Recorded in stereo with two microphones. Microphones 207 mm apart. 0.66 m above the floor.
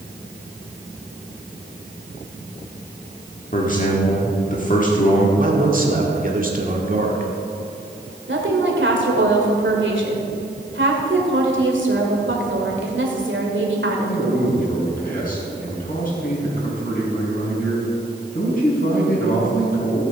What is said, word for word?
For example, the first dwelling well one slept, the other stood on guard. Nothing like castor oil for purgation. Half the quantity of syrup of buckthorn, if necessary, may be added. Yes, and toss me a comforting reminder. Don't you find it awfully cold?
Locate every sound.
3.5 s a man speaking: 40° left (ahead or behind), 1.6 m
5.4 s a man speaking: 45° right (ahead or behind), 2 m
8.3 s a woman speaking: 70° right (ahead or behind), 2 m
14.1 s a man speaking: 45° left (ahead or behind), 5 m